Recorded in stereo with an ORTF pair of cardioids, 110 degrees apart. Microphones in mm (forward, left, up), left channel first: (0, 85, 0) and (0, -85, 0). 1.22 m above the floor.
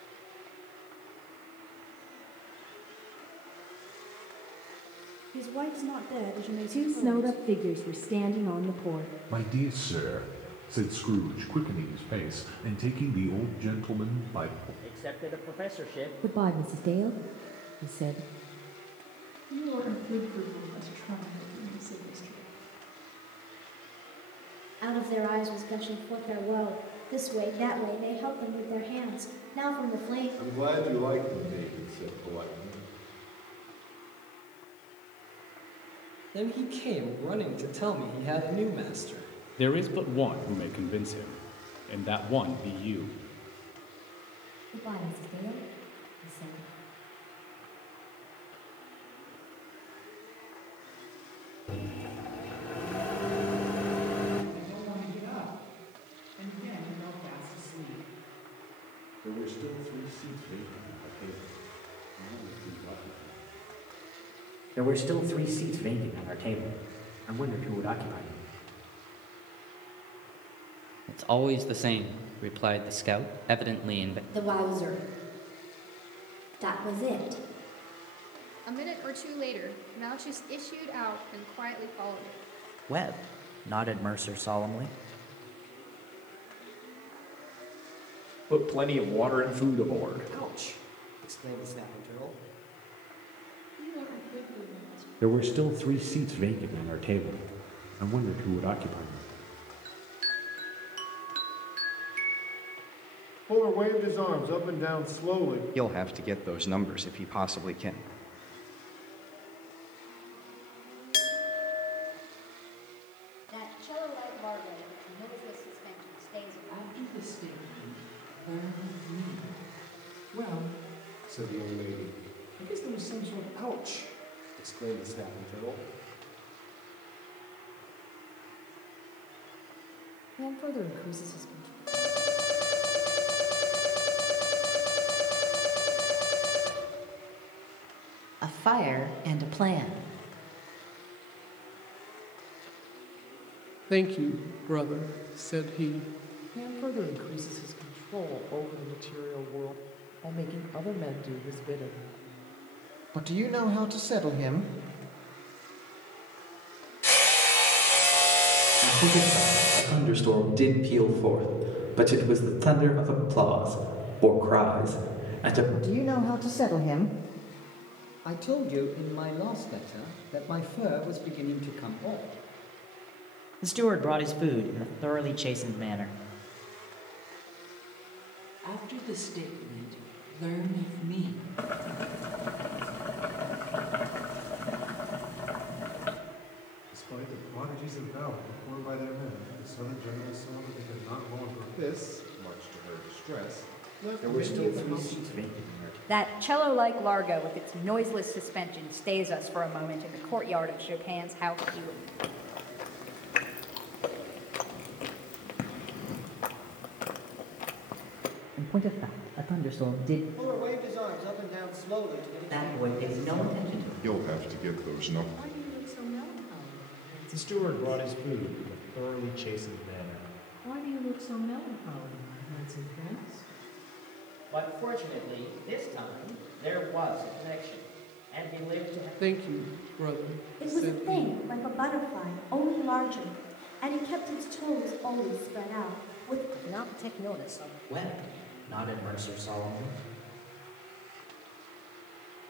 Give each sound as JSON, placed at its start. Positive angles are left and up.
{"t": 5.3, "sound": "a woman speaking", "azimuth_deg": -40, "distance_m": 1.1}
{"t": 6.7, "sound": "a woman speaking", "azimuth_deg": -10, "distance_m": 0.7}
{"t": 9.3, "sound": "a man speaking", "azimuth_deg": -30, "distance_m": 0.8}
{"t": 14.8, "sound": "a man speaking", "azimuth_deg": 0, "distance_m": 0.7}
{"t": 16.2, "sound": "a woman speaking", "azimuth_deg": -55, "distance_m": 0.5}
{"t": 19.5, "sound": "a woman speaking", "azimuth_deg": -70, "distance_m": 3.5}
{"t": 24.8, "sound": "a woman speaking", "azimuth_deg": -65, "distance_m": 1.8}
{"t": 30.4, "sound": "a man speaking", "azimuth_deg": -25, "distance_m": 2.5}
{"t": 36.3, "sound": "a man speaking", "azimuth_deg": -40, "distance_m": 1.6}
{"t": 39.6, "sound": "a man speaking", "azimuth_deg": 35, "distance_m": 0.8}
{"t": 44.7, "sound": "a woman speaking", "azimuth_deg": -45, "distance_m": 5.5}
{"t": 51.7, "sound": "a microwave", "azimuth_deg": 10, "distance_m": 3.5}
{"t": 54.5, "sound": "a woman speaking", "azimuth_deg": -50, "distance_m": 5.0}
{"t": 59.2, "sound": "a man speaking", "azimuth_deg": -40, "distance_m": 2.5}
{"t": 64.8, "sound": "a man speaking", "azimuth_deg": -15, "distance_m": 2.0}
{"t": 71.1, "sound": "a man speaking", "azimuth_deg": -45, "distance_m": 0.7}
{"t": 74.3, "sound": "a woman speaking", "azimuth_deg": -25, "distance_m": 3.0}
{"t": 78.7, "sound": "a woman speaking", "azimuth_deg": -55, "distance_m": 0.9}
{"t": 82.9, "sound": "a man speaking", "azimuth_deg": -15, "distance_m": 0.5}
{"t": 88.5, "sound": "a man speaking", "azimuth_deg": -5, "distance_m": 1.8}
{"t": 90.3, "sound": "a man speaking", "azimuth_deg": -60, "distance_m": 1.5}
{"t": 93.8, "sound": "a woman speaking", "azimuth_deg": -45, "distance_m": 2.5}
{"t": 95.2, "sound": "a man speaking", "azimuth_deg": -40, "distance_m": 0.7}
{"t": 99.8, "sound": "a chime", "azimuth_deg": -50, "distance_m": 0.9}
{"t": 103.5, "sound": "a man speaking", "azimuth_deg": 10, "distance_m": 1.7}
{"t": 105.8, "sound": "a man speaking", "azimuth_deg": -5, "distance_m": 0.6}
{"t": 111.1, "sound": "a clink", "azimuth_deg": 55, "distance_m": 1.0}
{"t": 113.5, "sound": "a woman speaking", "azimuth_deg": 30, "distance_m": 3.0}
{"t": 116.7, "sound": "a woman speaking", "azimuth_deg": -60, "distance_m": 2.0}
{"t": 120.3, "sound": "a man speaking", "azimuth_deg": -25, "distance_m": 4.5}
{"t": 123.5, "sound": "a man speaking", "azimuth_deg": -25, "distance_m": 2.5}
{"t": 130.4, "sound": "a woman speaking", "azimuth_deg": 25, "distance_m": 0.9}
{"t": 131.9, "sound": "an alarm", "azimuth_deg": 20, "distance_m": 2.5}
{"t": 138.4, "sound": "a woman speaking", "azimuth_deg": -50, "distance_m": 0.8}
{"t": 143.9, "sound": "a woman speaking", "azimuth_deg": 0, "distance_m": 0.8}
{"t": 146.6, "sound": "a woman speaking", "azimuth_deg": 5, "distance_m": 1.0}
{"t": 153.1, "sound": "a man speaking", "azimuth_deg": -30, "distance_m": 1.0}
{"t": 157.0, "sound": "hammering", "azimuth_deg": 15, "distance_m": 1.7}
{"t": 158.8, "sound": "a man speaking", "azimuth_deg": -40, "distance_m": 2.5}
{"t": 165.7, "sound": "a man speaking", "azimuth_deg": 20, "distance_m": 0.7}
{"t": 168.2, "sound": "a man speaking", "azimuth_deg": 50, "distance_m": 0.9}
{"t": 173.6, "sound": "a man speaking", "azimuth_deg": -5, "distance_m": 1.0}
{"t": 178.6, "sound": "a woman speaking", "azimuth_deg": -20, "distance_m": 2.5}
{"t": 181.6, "sound": "boiling", "azimuth_deg": 15, "distance_m": 1.0}
{"t": 186.9, "sound": "a man speaking", "azimuth_deg": 25, "distance_m": 2.5}
{"t": 191.8, "sound": "a man speaking", "azimuth_deg": -45, "distance_m": 1.1}
{"t": 194.2, "sound": "a man speaking", "azimuth_deg": -60, "distance_m": 1.8}
{"t": 196.1, "sound": "a woman speaking", "azimuth_deg": -10, "distance_m": 1.0}
{"t": 201.6, "sound": "chewing", "azimuth_deg": 50, "distance_m": 0.7}
{"t": 208.6, "sound": "a man speaking", "azimuth_deg": -35, "distance_m": 0.7}
{"t": 210.4, "sound": "a man speaking", "azimuth_deg": -35, "distance_m": 2.5}
{"t": 212.5, "sound": "a man speaking", "azimuth_deg": -70, "distance_m": 3.5}
{"t": 214.0, "sound": "a man speaking", "azimuth_deg": -50, "distance_m": 1.3}
{"t": 215.3, "sound": "a woman speaking", "azimuth_deg": -15, "distance_m": 3.5}
{"t": 217.3, "sound": "a man speaking", "azimuth_deg": 25, "distance_m": 2.0}
{"t": 220.6, "sound": "a woman speaking", "azimuth_deg": 0, "distance_m": 2.0}
{"t": 224.5, "sound": "a man speaking", "azimuth_deg": -55, "distance_m": 5.0}
{"t": 229.2, "sound": "a woman speaking", "azimuth_deg": -70, "distance_m": 0.9}
{"t": 230.6, "sound": "a woman speaking", "azimuth_deg": 10, "distance_m": 3.5}
{"t": 236.5, "sound": "a man speaking", "azimuth_deg": 15, "distance_m": 1.1}
{"t": 237.9, "sound": "a man speaking", "azimuth_deg": -30, "distance_m": 4.0}